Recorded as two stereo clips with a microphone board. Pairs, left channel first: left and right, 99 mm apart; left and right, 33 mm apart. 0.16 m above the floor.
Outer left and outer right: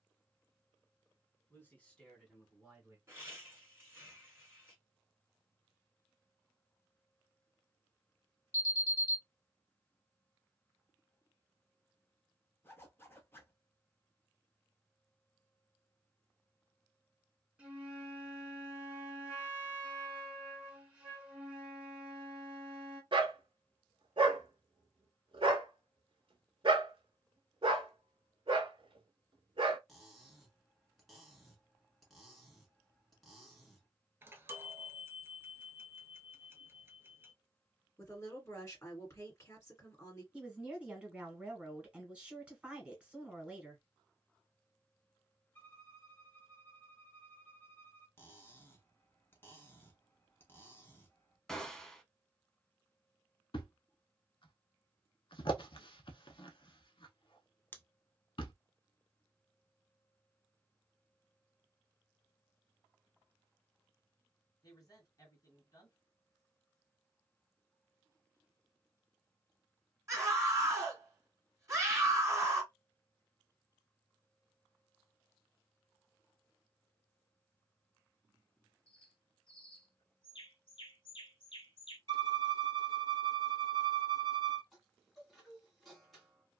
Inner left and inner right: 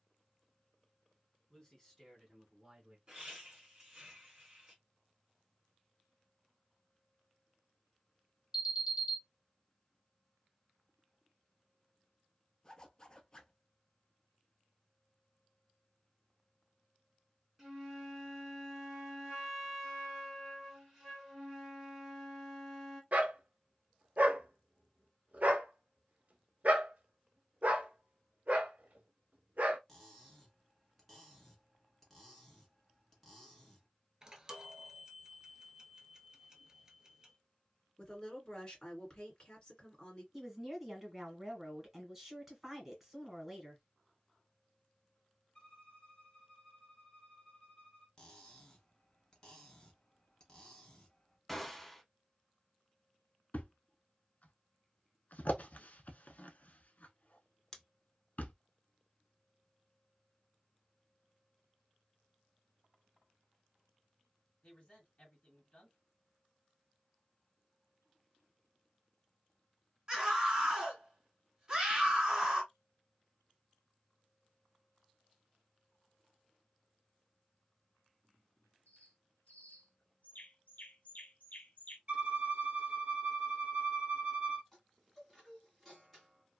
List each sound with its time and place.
1.5 s a man speaking: 20° left (ahead or behind), 1.2 m; by 3.0 s 20° right (ahead or behind), 1.3 m
3.1 s laughter: 25° right (ahead or behind), 1.5 m
8.5 s an alarm: 25° right (ahead or behind), 1.3 m
12.6 s a zipper: 20° left (ahead or behind), 0.9 m
17.6 s a flute: 10° right (ahead or behind), 1.4 m
23.1 s a dog barking: 60° right (ahead or behind), 0.7 m
29.9 s cutlery clinking: centre (ahead or behind), 1.0 m
34.2 s a chime: 25° right (ahead or behind), 0.6 m
38.0 s a woman speaking: 25° left (ahead or behind), 1.9 m
40.3 s a woman speaking: 10° right (ahead or behind), 1.3 m
45.5 s a violin: 20° left (ahead or behind), 1.4 m
48.2 s cutlery clinking: 20° left (ahead or behind), 0.9 m
51.5 s a gunshot: 5° left (ahead or behind), 0.6 m
53.5 s a thud: 55° left (ahead or behind), 0.5 m
57.7 s scissors: 20° left (ahead or behind), 0.5 m
64.6 s a man speaking: 35° left (ahead or behind), 2 m
70.1 s a scream: 30° right (ahead or behind), 1.7 m
78.9 s a bird: 60° left (ahead or behind), 0.7 m
82.1 s a violin: 50° right (ahead or behind), 0.6 m
84.7 s a chime: centre (ahead or behind), 1.5 m